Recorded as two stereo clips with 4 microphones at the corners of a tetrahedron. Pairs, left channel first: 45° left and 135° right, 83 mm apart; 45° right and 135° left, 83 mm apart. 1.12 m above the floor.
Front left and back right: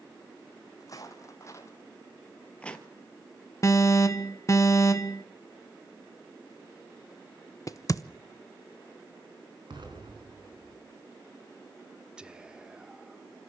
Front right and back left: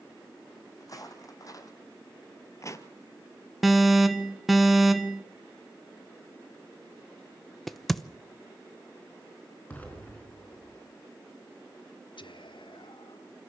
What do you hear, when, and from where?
0.8 s footsteps: straight ahead, 3.5 m; by 2.9 s 35° right, 1.2 m
3.6 s an alarm: 50° left, 1.5 m
7.7 s a crack: 40° left, 0.7 m
9.7 s an explosion: 115° right, 4 m
12.2 s whispering: 55° right, 1.0 m